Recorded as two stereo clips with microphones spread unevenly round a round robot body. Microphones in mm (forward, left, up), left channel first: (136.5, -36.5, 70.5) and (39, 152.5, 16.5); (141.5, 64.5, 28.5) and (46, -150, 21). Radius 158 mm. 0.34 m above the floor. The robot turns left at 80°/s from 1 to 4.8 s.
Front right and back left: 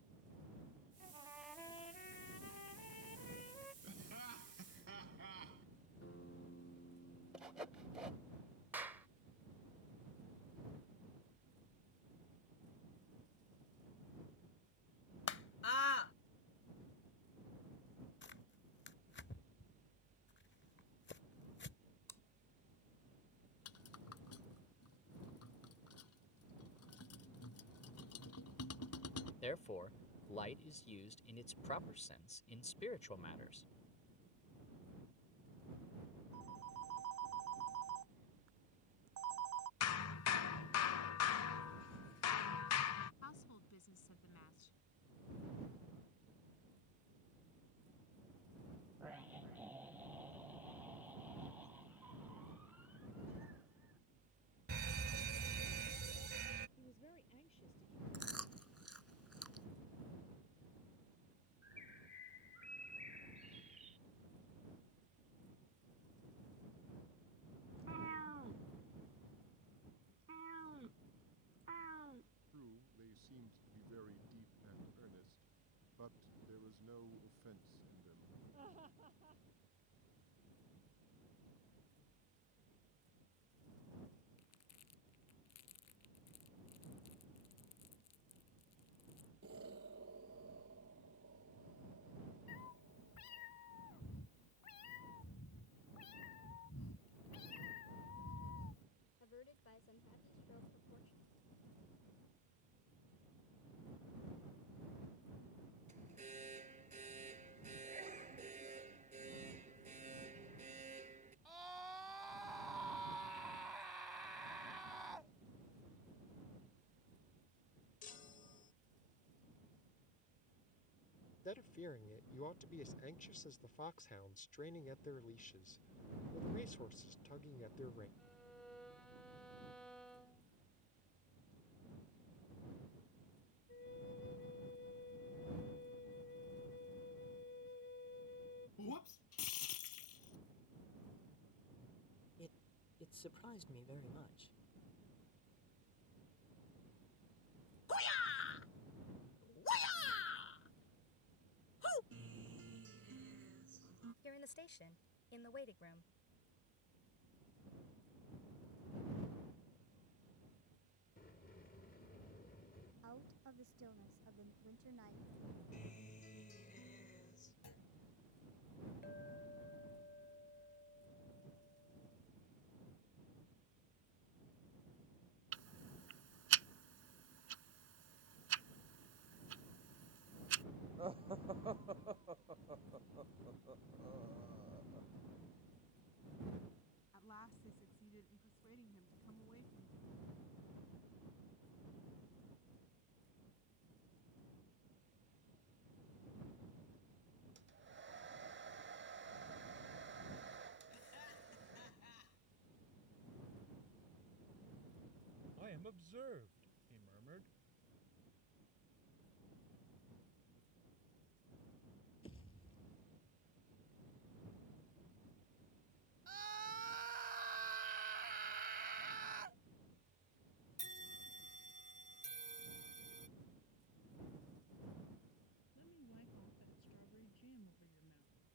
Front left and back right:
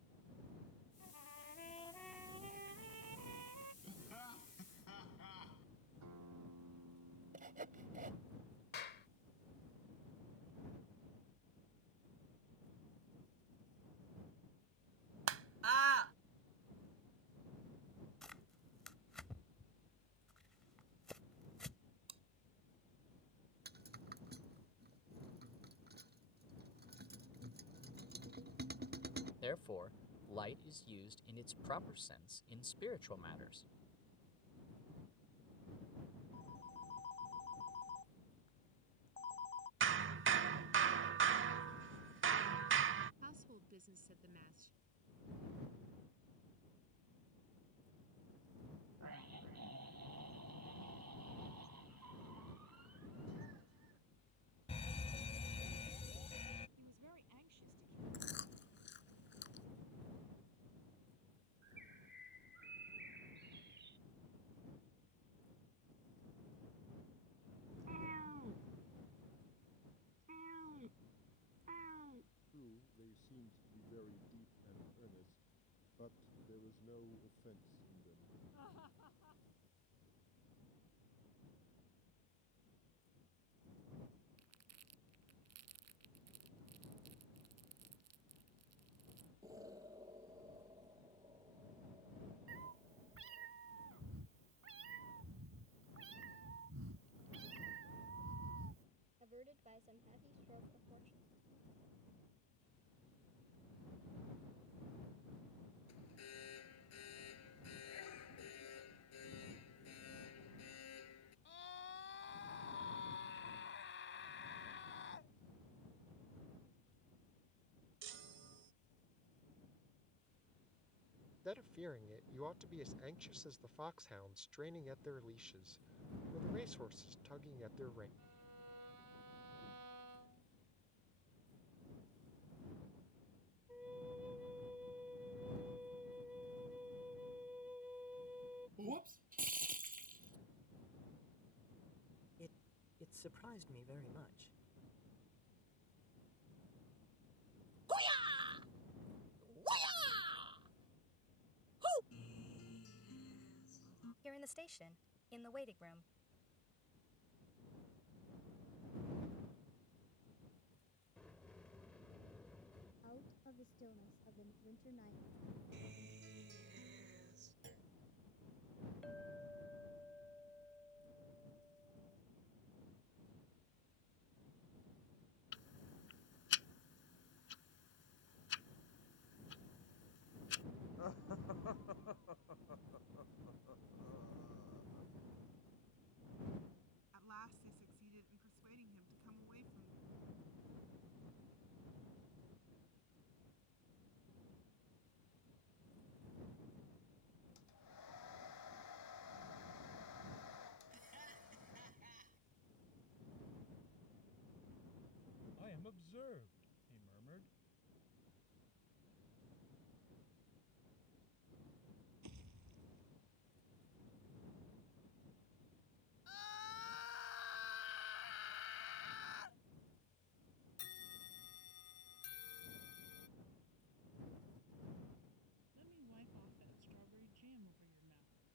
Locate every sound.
1.0 s a trumpet: 65° left; by 3.7 s 155° right
3.8 s laughter: straight behind; by 5.7 s 100° left
6.0 s a guitar: 120° right
7.3 s sawing: 170° right
8.7 s a clap: 55° left
15.3 s a scream: 110° right
18.2 s tearing paper: 20° right
22.1 s chewing: 155° right
23.6 s a rattle: 65° right
29.4 s a man speaking: straight ahead
36.3 s a phone ringing: 140° left
39.8 s hammering: 75° right
43.2 s a woman speaking: 60° right
49.0 s a scream: 160° right
54.7 s a fire alarm: 135° left
56.8 s a man speaking: 135° right
58.1 s chewing: 25° left
61.6 s a bird: 175° right
67.7 s a cat meowing: straight behind
72.5 s a man speaking: 135° left
78.5 s laughter: 65° left
84.4 s crumpling: 105° right
89.4 s an explosion: 165° left
92.5 s a cat meowing: 85° right
99.2 s a woman speaking: 65° right
105.9 s an alarm: 60° left
111.5 s a scream: 35° left
118.0 s a chime: 125° right
121.5 s a man speaking: 35° right
128.2 s a violin: 150° right
133.7 s a flute: 30° right
138.8 s breaking glass: 60° right
142.4 s a man speaking: straight ahead
147.9 s a shout: 50° right
152.1 s a guitar: 105° left
154.2 s a woman speaking: 25° right
161.2 s a sliding door: 20° right
163.0 s a woman speaking: 135° left
165.7 s a guitar: 125° right
167.6 s a clunk: 80° right
169.0 s a clink: 20° right
175.5 s ticking: 120° left
181.0 s laughter: 50° left
187.1 s a woman speaking: 140° right
197.6 s a hair dryer: 85° left
200.9 s laughter: 60° right
205.6 s a man speaking: 120° left
212.2 s a pop: 135° right
216.3 s a scream: 95° left
220.8 s a bell: 60° left
225.8 s a woman speaking: 105° right